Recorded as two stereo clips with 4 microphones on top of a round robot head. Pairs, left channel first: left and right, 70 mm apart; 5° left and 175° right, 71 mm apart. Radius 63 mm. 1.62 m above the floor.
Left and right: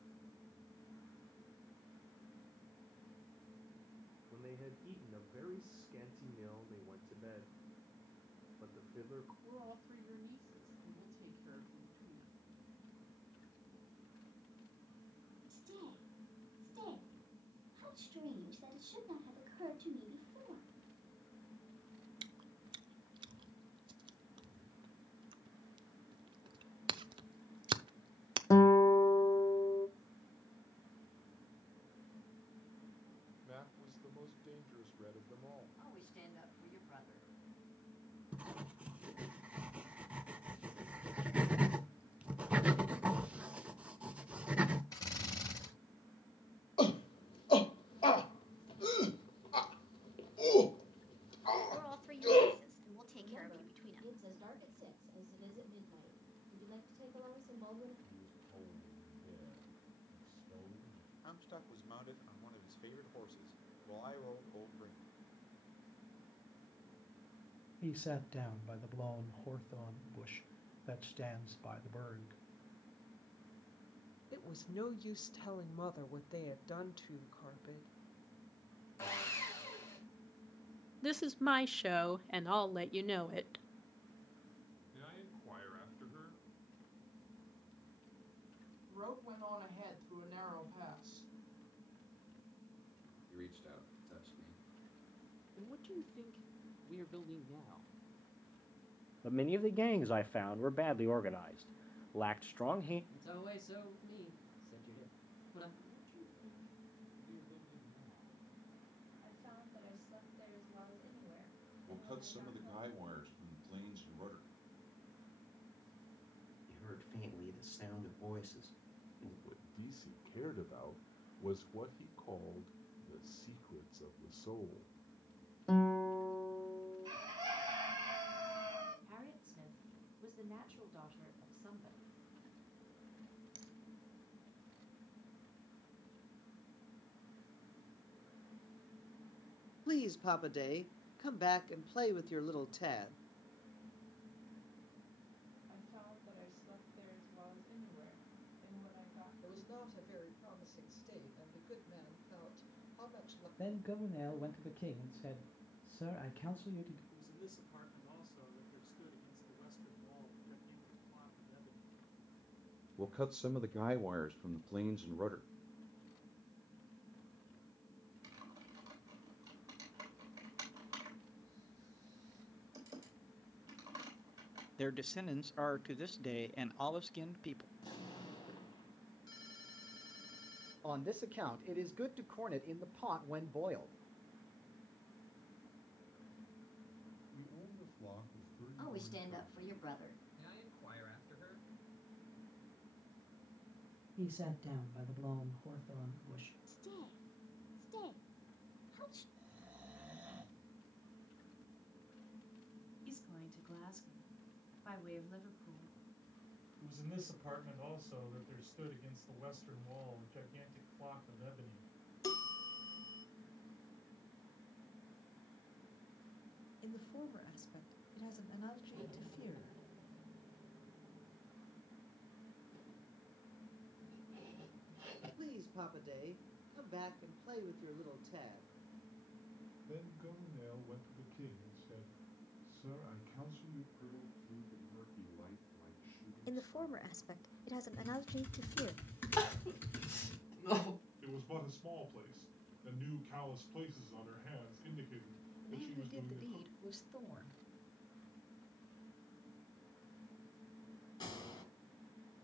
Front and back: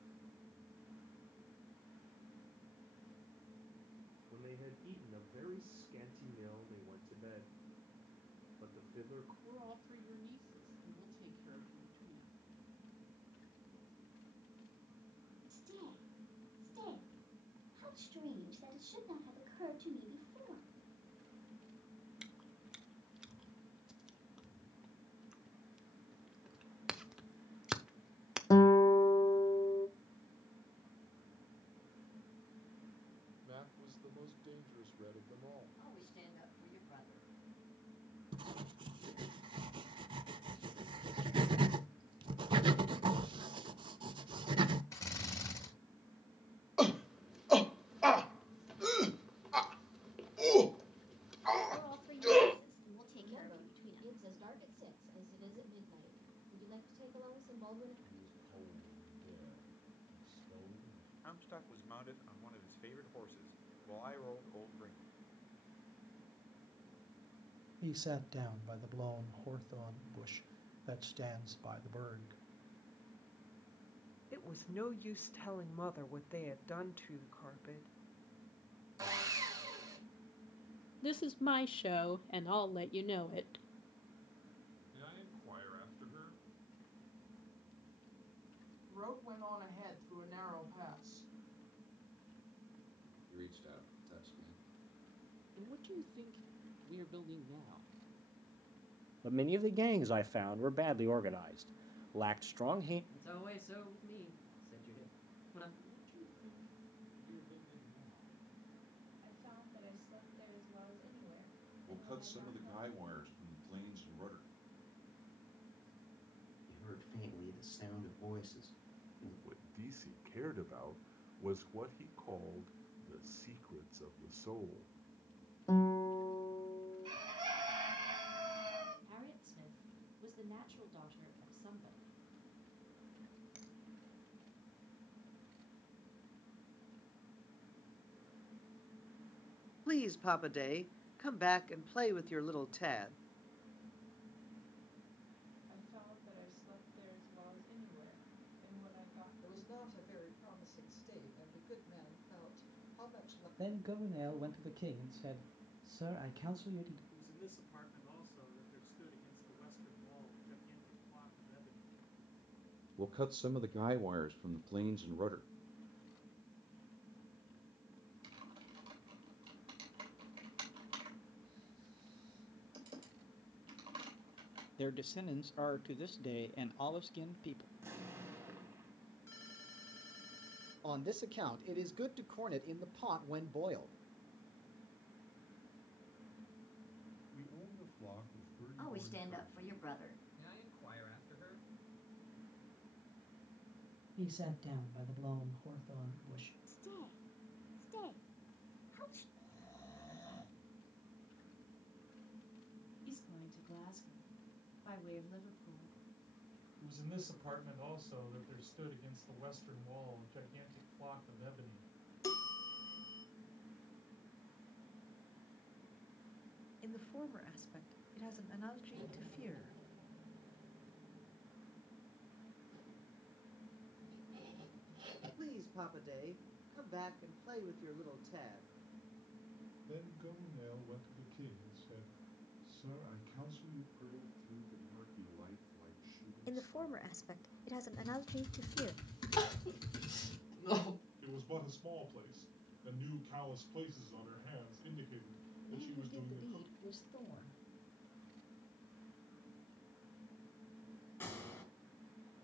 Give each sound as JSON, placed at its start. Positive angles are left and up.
{"t": 4.3, "sound": "a man speaking", "azimuth_deg": -165, "distance_m": 1.3}
{"t": 9.4, "sound": "a woman speaking", "azimuth_deg": -145, "distance_m": 3.0}
{"t": 15.5, "sound": "a woman speaking", "azimuth_deg": -135, "distance_m": 4.5}
{"t": 22.2, "sound": "chewing", "azimuth_deg": -90, "distance_m": 0.6}
{"t": 28.5, "sound": "a guitar", "azimuth_deg": 45, "distance_m": 0.5}
{"t": 33.4, "sound": "a man speaking", "azimuth_deg": -175, "distance_m": 1.4}
{"t": 35.8, "sound": "a woman speaking", "azimuth_deg": 15, "distance_m": 5.0}
{"t": 38.3, "sound": "writing", "azimuth_deg": -165, "distance_m": 0.6}
{"t": 44.9, "sound": "a drill", "azimuth_deg": 55, "distance_m": 6.0}
{"t": 46.8, "sound": "a shout", "azimuth_deg": 105, "distance_m": 1.8}
{"t": 51.7, "sound": "a woman speaking", "azimuth_deg": 5, "distance_m": 2.0}
{"t": 53.2, "sound": "a woman speaking", "azimuth_deg": -140, "distance_m": 5.5}
{"t": 58.0, "sound": "a man speaking", "azimuth_deg": -145, "distance_m": 7.5}
{"t": 61.2, "sound": "a man speaking", "azimuth_deg": 70, "distance_m": 1.4}
{"t": 67.8, "sound": "a man speaking", "azimuth_deg": 160, "distance_m": 1.3}
{"t": 74.3, "sound": "a woman speaking", "azimuth_deg": 70, "distance_m": 1.0}
{"t": 79.0, "sound": "sawing", "azimuth_deg": 150, "distance_m": 2.5}
{"t": 81.0, "sound": "a woman speaking", "azimuth_deg": -5, "distance_m": 0.6}
{"t": 84.9, "sound": "a man speaking", "azimuth_deg": 175, "distance_m": 2.5}
{"t": 88.9, "sound": "a woman speaking", "azimuth_deg": -125, "distance_m": 3.5}
{"t": 93.3, "sound": "a man speaking", "azimuth_deg": 180, "distance_m": 4.5}
{"t": 95.6, "sound": "a man speaking", "azimuth_deg": 175, "distance_m": 0.7}
{"t": 99.2, "sound": "a man speaking", "azimuth_deg": 165, "distance_m": 0.5}
{"t": 103.1, "sound": "a woman speaking", "azimuth_deg": 70, "distance_m": 3.0}
{"t": 105.8, "sound": "a man speaking", "azimuth_deg": -140, "distance_m": 6.5}
{"t": 109.2, "sound": "a woman speaking", "azimuth_deg": -145, "distance_m": 7.5}
{"t": 111.9, "sound": "a man speaking", "azimuth_deg": -130, "distance_m": 3.0}
{"t": 116.7, "sound": "a man speaking", "azimuth_deg": 30, "distance_m": 5.5}
{"t": 119.4, "sound": "a man speaking", "azimuth_deg": 135, "distance_m": 1.3}
{"t": 125.7, "sound": "a guitar", "azimuth_deg": 15, "distance_m": 1.0}
{"t": 127.0, "sound": "a bird", "azimuth_deg": -145, "distance_m": 5.5}
{"t": 129.1, "sound": "a woman speaking", "azimuth_deg": -165, "distance_m": 3.0}
{"t": 133.6, "sound": "a finger snap", "azimuth_deg": -95, "distance_m": 1.8}
{"t": 139.9, "sound": "a man speaking", "azimuth_deg": 80, "distance_m": 0.8}
{"t": 145.7, "sound": "a woman speaking", "azimuth_deg": -140, "distance_m": 6.0}
{"t": 149.4, "sound": "a woman speaking", "azimuth_deg": 55, "distance_m": 6.5}
{"t": 153.6, "sound": "a man speaking", "azimuth_deg": 160, "distance_m": 1.3}
{"t": 157.1, "sound": "a man speaking", "azimuth_deg": 65, "distance_m": 4.5}
{"t": 163.0, "sound": "a man speaking", "azimuth_deg": -170, "distance_m": 0.6}
{"t": 168.2, "sound": "typing on a keyboard", "azimuth_deg": -145, "distance_m": 4.0}
{"t": 174.8, "sound": "a man speaking", "azimuth_deg": 5, "distance_m": 0.6}
{"t": 177.8, "sound": "an explosion", "azimuth_deg": 140, "distance_m": 2.5}
{"t": 179.3, "sound": "a ringtone", "azimuth_deg": 60, "distance_m": 4.5}
{"t": 180.8, "sound": "a man speaking", "azimuth_deg": -165, "distance_m": 0.9}
{"t": 187.3, "sound": "a man speaking", "azimuth_deg": 65, "distance_m": 2.5}
{"t": 188.8, "sound": "a woman speaking", "azimuth_deg": 65, "distance_m": 3.5}
{"t": 190.4, "sound": "a man speaking", "azimuth_deg": 60, "distance_m": 5.5}
{"t": 194.2, "sound": "a man speaking", "azimuth_deg": -155, "distance_m": 3.0}
{"t": 196.7, "sound": "a woman speaking", "azimuth_deg": 65, "distance_m": 1.0}
{"t": 199.4, "sound": "snoring", "azimuth_deg": -35, "distance_m": 1.2}
{"t": 203.1, "sound": "a woman speaking", "azimuth_deg": 15, "distance_m": 4.5}
{"t": 206.8, "sound": "a man speaking", "azimuth_deg": -160, "distance_m": 7.5}
{"t": 212.2, "sound": "a bell", "azimuth_deg": 50, "distance_m": 0.7}
{"t": 216.8, "sound": "a woman speaking", "azimuth_deg": 80, "distance_m": 1.4}
{"t": 218.9, "sound": "cutlery clinking", "azimuth_deg": -160, "distance_m": 6.5}
{"t": 225.4, "sound": "a man speaking", "azimuth_deg": -125, "distance_m": 1.4}
{"t": 229.9, "sound": "a man speaking", "azimuth_deg": -160, "distance_m": 3.0}
{"t": 234.0, "sound": "a man speaking", "azimuth_deg": 160, "distance_m": 3.0}
{"t": 236.5, "sound": "a woman speaking", "azimuth_deg": 50, "distance_m": 1.0}
{"t": 237.9, "sound": "typing on a keyboard", "azimuth_deg": 30, "distance_m": 3.0}
{"t": 239.4, "sound": "crying", "azimuth_deg": 35, "distance_m": 4.0}
{"t": 241.2, "sound": "a man speaking", "azimuth_deg": -170, "distance_m": 5.5}
{"t": 245.6, "sound": "a woman speaking", "azimuth_deg": 5, "distance_m": 2.5}
{"t": 251.2, "sound": "a gunshot", "azimuth_deg": 70, "distance_m": 5.0}